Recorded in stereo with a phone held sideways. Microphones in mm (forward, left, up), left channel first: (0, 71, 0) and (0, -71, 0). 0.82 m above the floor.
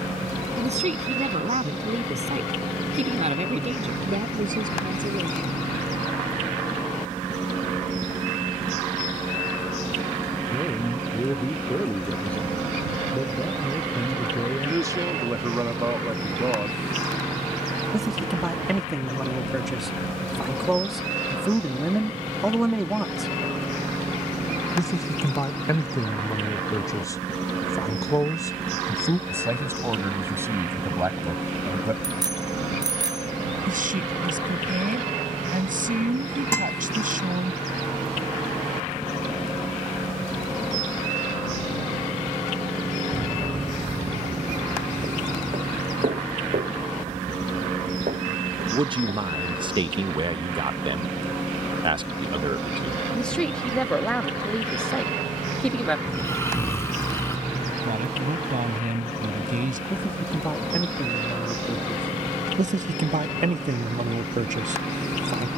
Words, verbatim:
In the street, he never allowed him to leave his sight, keeping him out of every danger. That was his consolation. Will be fairly represented, but that may come to play. It is wrong to let her run about like a dog. I think he can buy anything the money will purchase. Fine clothes, food and women, all the women he wants. I think he can buy anything the money will purchase. Fine clothes and food. The slightest order is received with the black book. The ship was prepared, and soon he touched the shore. Would you mind stating where you got them? Asked the other of the two. In the street, he never allowed him to leave his sight, keeping him up. While it looked on him with a gaze, I think he can buy anything the money will purchase. I think he can buy anything the money will purchase. Fine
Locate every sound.
0.6 s a woman speaking: 55° right (ahead or behind)
4.0 s a woman speaking: 65° right (ahead or behind)
10.5 s a man speaking: 10° left (ahead or behind)
14.6 s a man speaking: 25° right (ahead or behind)
17.9 s a man speaking: centre (ahead or behind)
24.8 s a man speaking: 25° left (ahead or behind)
29.3 s a man speaking: 20° right (ahead or behind)
32.0 s a bicycle bell: 25° right (ahead or behind)
33.7 s a woman speaking: 75° right (ahead or behind)
36.5 s a guitar: 15° left (ahead or behind)
43.1 s footsteps: 10° right (ahead or behind); by 49.7 s 85° right
48.7 s a man speaking: 35° right (ahead or behind)
53.1 s a woman speaking: 5° left (ahead or behind)
56.1 s snoring: 20° left (ahead or behind)
57.9 s a man speaking: 70° right (ahead or behind)
59.9 s a man speaking: 15° left (ahead or behind)
62.6 s a man speaking: 60° right (ahead or behind)